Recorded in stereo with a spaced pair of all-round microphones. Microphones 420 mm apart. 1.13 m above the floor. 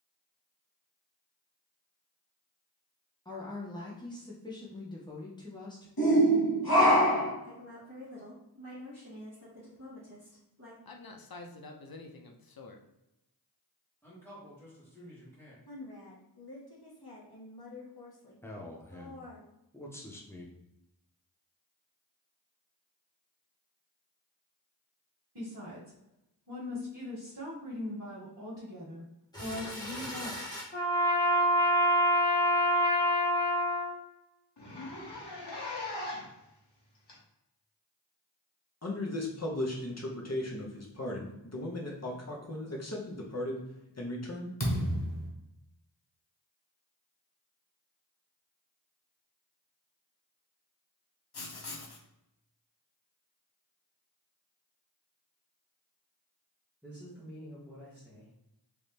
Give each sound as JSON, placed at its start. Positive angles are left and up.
{"t": 3.2, "sound": "a woman speaking", "side_deg": 10, "distance_m": 0.7}
{"t": 6.0, "sound": "a shout", "side_deg": 55, "distance_m": 1.2}
{"t": 7.4, "sound": "a woman speaking", "side_deg": -35, "distance_m": 1.2}
{"t": 10.8, "sound": "a man speaking", "side_deg": 60, "distance_m": 0.5}
{"t": 14.0, "sound": "a man speaking", "side_deg": 5, "distance_m": 1.8}
{"t": 15.7, "sound": "a woman speaking", "side_deg": 60, "distance_m": 1.1}
{"t": 18.4, "sound": "a man speaking", "side_deg": 5, "distance_m": 0.6}
{"t": 25.4, "sound": "a woman speaking", "side_deg": -65, "distance_m": 1.2}
{"t": 29.3, "sound": "crumpling", "side_deg": 10, "distance_m": 1.4}
{"t": 30.7, "sound": "a trumpet", "side_deg": 35, "distance_m": 1.8}
{"t": 34.6, "sound": "a zipper", "side_deg": 70, "distance_m": 0.9}
{"t": 38.8, "sound": "a man speaking", "side_deg": 40, "distance_m": 0.7}
{"t": 44.6, "sound": "a thud", "side_deg": 40, "distance_m": 1.1}
{"t": 51.3, "sound": "writing", "side_deg": 65, "distance_m": 0.6}
{"t": 56.8, "sound": "a man speaking", "side_deg": -5, "distance_m": 1.2}